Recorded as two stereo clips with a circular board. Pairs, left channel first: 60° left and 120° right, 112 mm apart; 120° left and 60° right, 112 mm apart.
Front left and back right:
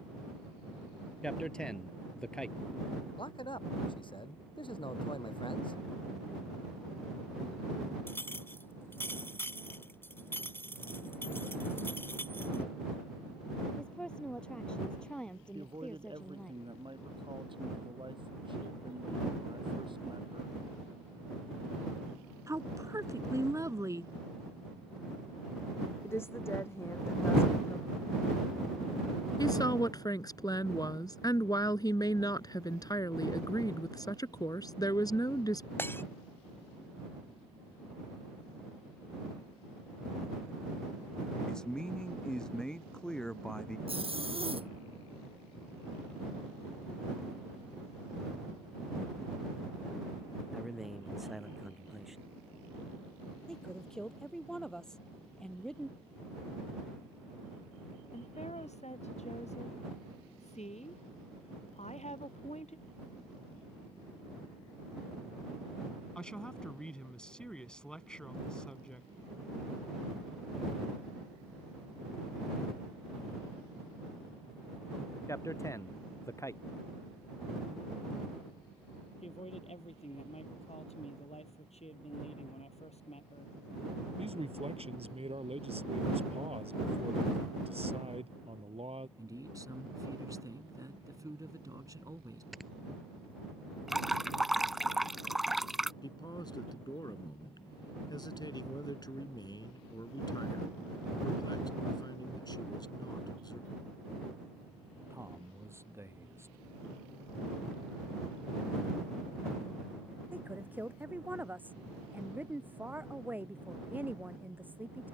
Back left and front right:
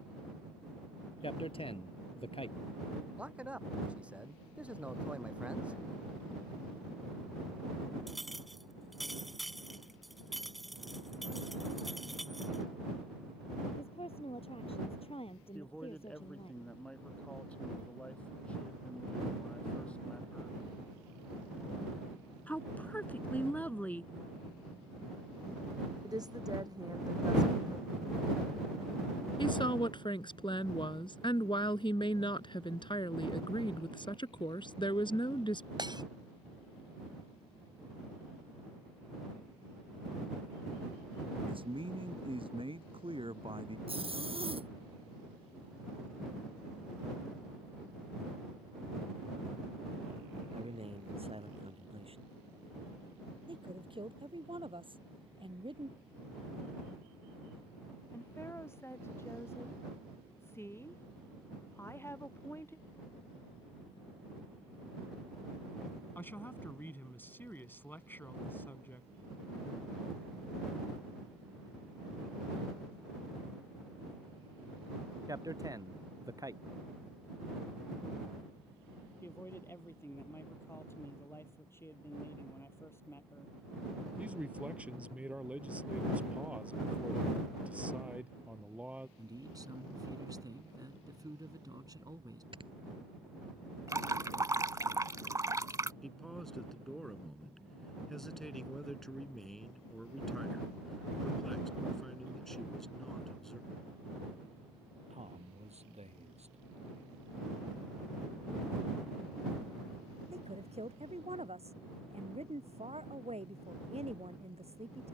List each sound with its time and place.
1.2 s a man speaking: 140° left
3.2 s a man speaking: 20° left
8.1 s a clink: 30° left
13.8 s a woman speaking: 140° left
15.5 s a man speaking: 160° right
22.5 s a woman speaking: 170° right
26.0 s a woman speaking: 10° right
29.4 s a woman speaking: 105° left
35.8 s breaking glass: 10° right
41.5 s a man speaking: 25° right
43.9 s a zipper: 90° right
50.5 s a man speaking: 30° right
53.5 s a woman speaking: 25° right
58.1 s a woman speaking: 55° left
66.2 s a woman speaking: 125° left
75.3 s a man speaking: 5° right
79.2 s a man speaking: 55° left
84.2 s a man speaking: 135° right
89.2 s a man speaking: 85° right
92.5 s snoring: 30° right
93.9 s dripping: 35° right
96.0 s a man speaking: 35° left
105.1 s a man speaking: 55° right
110.3 s a woman speaking: 45° right